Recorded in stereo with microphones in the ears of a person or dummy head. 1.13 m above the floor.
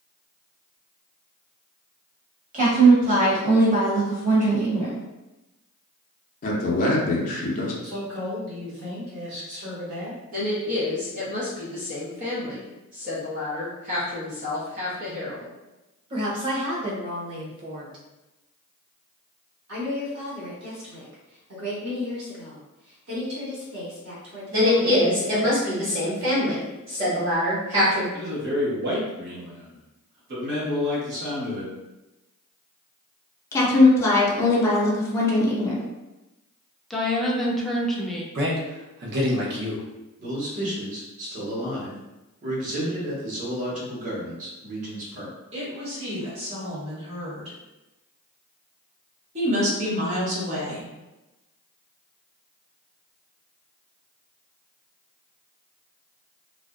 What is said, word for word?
Catherine replied only by a look of wondering ignorance. At the landing, she doesn't. So cold, do you think? Asks Servadac. "Then it is, it must be the same family," said the latter, half to himself, half to Harold. Perhaps I have been wrongly informed. I knew your father at Guestwick a great many years ago. Then he turned his face back toward the Then it is, it must be the same family, said the latter, half to... It is a very white Greenland, but men will like the sound of it. Catherine replied only by a look of wondering ignorance. Diana then turned to me. Grant, I'm getting like you. Those fishes, still alive, were exhibited at the Zoological Gardens, Regent's Park. It was he that Solomon heard. He must be miles away.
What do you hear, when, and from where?
2.5 s a woman speaking: 35° right (ahead or behind), 1.0 m
6.4 s a man speaking: 40° left (ahead or behind), 0.6 m
7.8 s a man speaking: 65° right (ahead or behind), 1.4 m
10.3 s a woman speaking: 35° right (ahead or behind), 0.8 m
16.1 s a woman speaking: 30° right (ahead or behind), 0.8 m
19.7 s a woman speaking: 80° right, 1.5 m
24.5 s a woman speaking: 40° right (ahead or behind), 1.3 m
28.1 s a man speaking: 55° right (ahead or behind), 0.9 m
33.5 s a woman speaking: 15° left (ahead or behind), 0.6 m
36.9 s a woman speaking: centre (ahead or behind), 0.5 m
38.4 s a man speaking: 60° right (ahead or behind), 0.8 m
40.2 s a man speaking: 40° right (ahead or behind), 1.1 m
45.5 s a woman speaking: 35° right (ahead or behind), 1.3 m
49.4 s a woman speaking: 35° right (ahead or behind), 0.8 m